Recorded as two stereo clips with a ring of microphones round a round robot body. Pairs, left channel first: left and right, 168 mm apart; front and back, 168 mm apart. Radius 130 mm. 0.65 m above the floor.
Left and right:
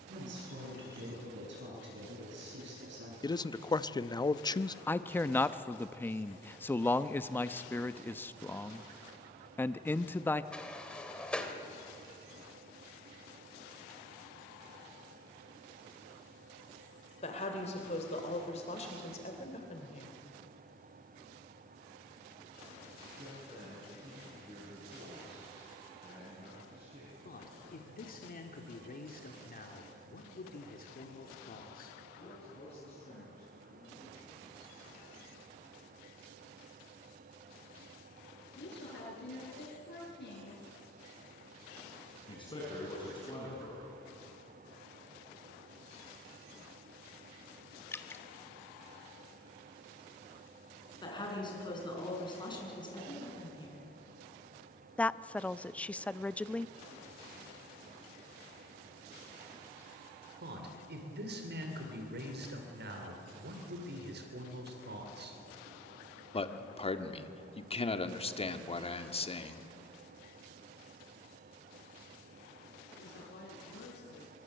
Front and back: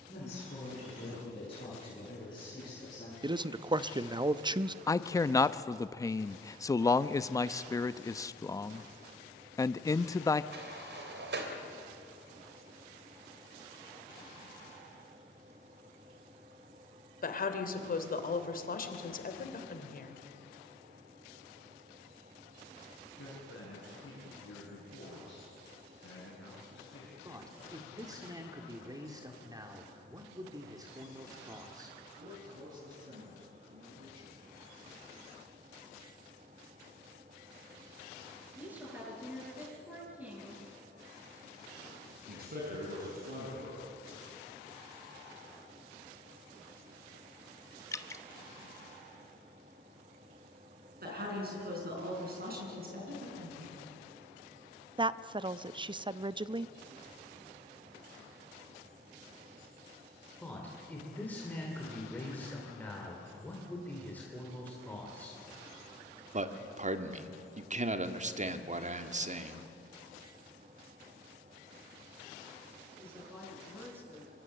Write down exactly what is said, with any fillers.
It isn't a question now of choosing. I care not for the pain, so long as my spirit is strong. And into thy But how do you suppose the Oliver Washington's ever gotten here? Thought, if this man could be raised up now, what would be his foremost cause? You shall have a dinner fit for a king. The inspector was a Flemish. I suppose the Oliver Washington's ever gotten here. That settles it, she said rigidly. Thought, if this man could be raised up now, what would be his foremost cause? But, pardon me, you cannot understand what I am saying.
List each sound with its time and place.
0.1 s a woman speaking: 60° right, 8.5 m; by 3.1 s 75° right, 9 m
3.2 s a man speaking: 135° left, 0.8 m
4.9 s a man speaking: 35° left, 0.6 m
10.5 s a sliding door: 175° left, 3 m
17.2 s a woman speaking: 30° left, 3 m
23.2 s a man speaking: 25° right, 6.5 m
27.2 s a man speaking: 115° left, 2 m
32.2 s a man speaking: 145° left, 7.5 m
38.5 s a woman speaking: 100° left, 9.5 m
42.3 s a man speaking: 150° left, 5.5 m
47.9 s dripping: 40° left, 1.0 m
51.0 s a woman speaking: 155° left, 6.5 m
55.0 s a woman speaking: 165° left, 0.6 m
60.4 s a man speaking: 80° right, 3 m
66.3 s a man speaking: 140° left, 1.7 m
73.0 s a woman speaking: 105° left, 7 m